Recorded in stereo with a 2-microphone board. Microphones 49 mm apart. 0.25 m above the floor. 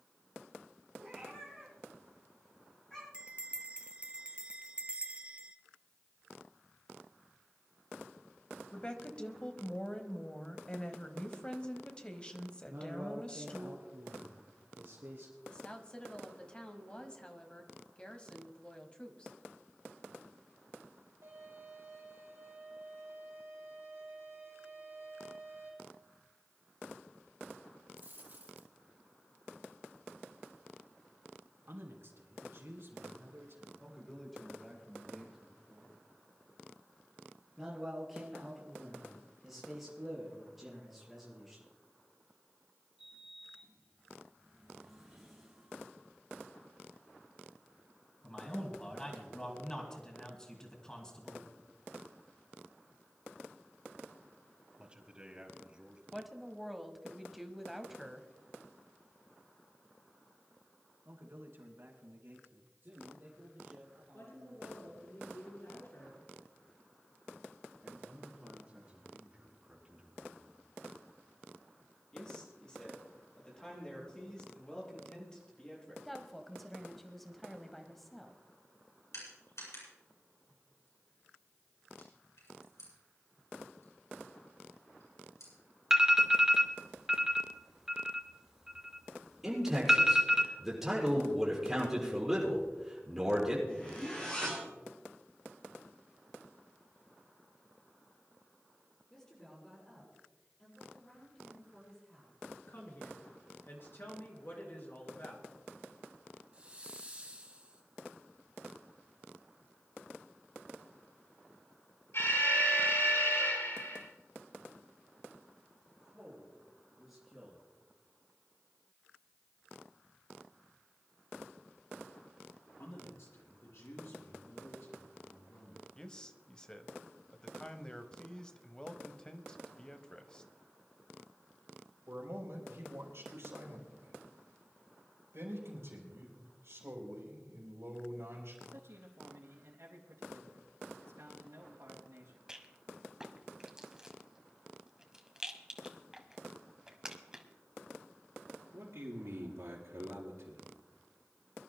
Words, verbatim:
Rebecca dimpled more and more, and at her new friend's invitation sat no, down no, on a stool. The south citadel of the town was, however, garrisoned with loyal troops. On the next day, the Jews made another attempt. Uncle Billy turned back from the gate to the fort. Manuel came out of the window. His face glowed with generous resolution. For my own part, I did wrong not to denounce you to the constable. Much of the day after, George. What in the world could we do without her? Uncle Billy turned back from the gate. Soon they heard the joke. What in the world could we do without her? An unpleasant sense of danger crept into her. Yes, he said. At the time they were pleased and well content to be adrift. Doubtful, considering that she was entirely by herself. In Texas, the title would have counted for little, nor did it. Mister Bell got up and looked around him for his hat. Come here and tell me what it is all about. Cole was killed. Yes, he said. At the time they were pleased and well content to be at rest. For a moment he watched her silently. Then he continued, slowly, in low, nonchalant. Such uniformity in every particular is found in no part of the nation. What do you mean by calamity?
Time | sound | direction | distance
1.0 | a cat meowing | 10° left (ahead or behind) | 6.5 m
3.1 | a bell | 25° right (ahead or behind) | 1.6 m
8.7 | a woman speaking | 25° left (ahead or behind) | 1.1 m
12.7 | a man speaking | 50° right (ahead or behind) | 2.5 m
15.5 | a woman speaking | 25° left (ahead or behind) | 1.4 m
21.2 | a violin | 60° right (ahead or behind) | 5 m
28.0 | a dropped coin | 45° right (ahead or behind) | 2 m
31.7 | a man speaking | 60° right (ahead or behind) | 3 m
33.8 | a man speaking | 5° left (ahead or behind) | 6.5 m
37.6 | a man speaking | centre (ahead or behind) | 4.5 m
43.0 | a sliding door | 5° left (ahead or behind) | 6.5 m
48.2 | a man speaking | 20° left (ahead or behind) | 3 m
54.8 | a man speaking | 20° right (ahead or behind) | 1.7 m
56.1 | a woman speaking | centre (ahead or behind) | 1.2 m
61.0 | a man speaking | 55° right (ahead or behind) | 3 m
62.8 | a man speaking | 40° right (ahead or behind) | 4.5 m
64.1 | a woman speaking | 60° left (ahead or behind) | 7 m
67.8 | a man speaking | 20° right (ahead or behind) | 7 m
72.1 | a man speaking | 15° left (ahead or behind) | 5.5 m
76.0 | a woman speaking | 5° left (ahead or behind) | 1.1 m
79.1 | crushing | 80° left | 8 m
85.9 | an alarm | 10° right (ahead or behind) | 2 m
89.4 | a man speaking | 10° right (ahead or behind) | 7 m
93.7 | a zipper | 30° left (ahead or behind) | 6 m
99.1 | a woman speaking | 15° left (ahead or behind) | 7.5 m
102.7 | a woman speaking | 50° left (ahead or behind) | 4 m
106.5 | a hiss | 25° right (ahead or behind) | 2 m
112.1 | an alarm | 65° left (ahead or behind) | 8 m
115.8 | a woman speaking | 5° right (ahead or behind) | 4 m
122.8 | a man speaking | 75° left (ahead or behind) | 5 m
126.0 | a man speaking | 20° left (ahead or behind) | 1.0 m
132.1 | a man speaking | 65° right (ahead or behind) | 5 m
138.7 | a man speaking | 75° right (ahead or behind) | 4 m
142.5 | a rattle | 15° right (ahead or behind) | 1.3 m
148.7 | a man speaking | 75° right (ahead or behind) | 4 m